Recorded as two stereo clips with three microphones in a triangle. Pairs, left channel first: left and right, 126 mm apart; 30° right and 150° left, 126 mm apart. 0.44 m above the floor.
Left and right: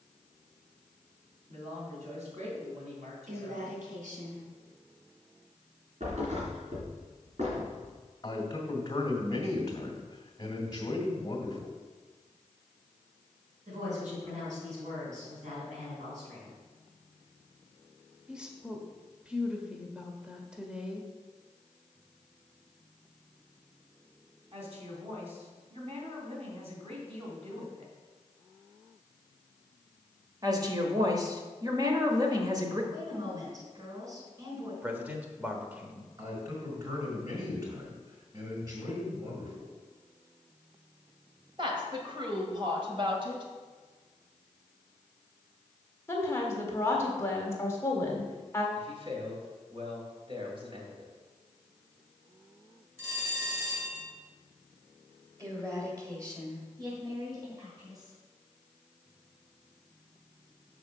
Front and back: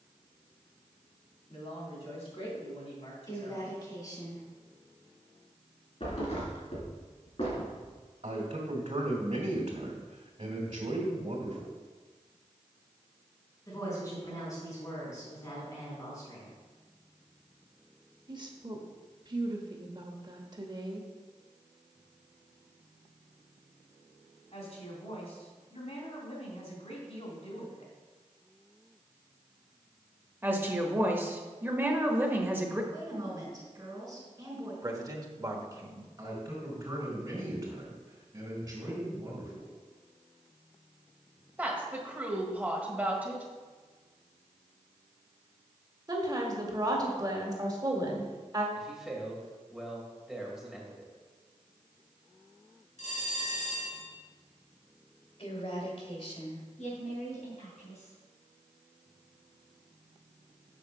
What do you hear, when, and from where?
1.5 s a man speaking: 65° right, 3 m
3.3 s a woman speaking: 90° right, 3 m
6.0 s a thud: 65° right, 3 m
8.2 s a man speaking: 150° left, 1.9 m
13.7 s a woman speaking: 90° right, 4 m
18.3 s a woman speaking: 170° right, 1.1 m
24.5 s a woman speaking: 55° right, 3 m
30.4 s a woman speaking: 140° right, 1.3 m
32.9 s a woman speaking: 150° right, 4 m
34.8 s a man speaking: 160° right, 1.1 m
36.2 s a man speaking: 150° right, 3.5 m
41.6 s a woman speaking: 135° right, 1.7 m
46.1 s a woman speaking: 140° left, 1.5 m
48.8 s a man speaking: 125° right, 2 m
53.0 s a bell: 20° right, 2.5 m
55.4 s a woman speaking: 35° right, 2.5 m
56.8 s a woman speaking: 30° right, 3 m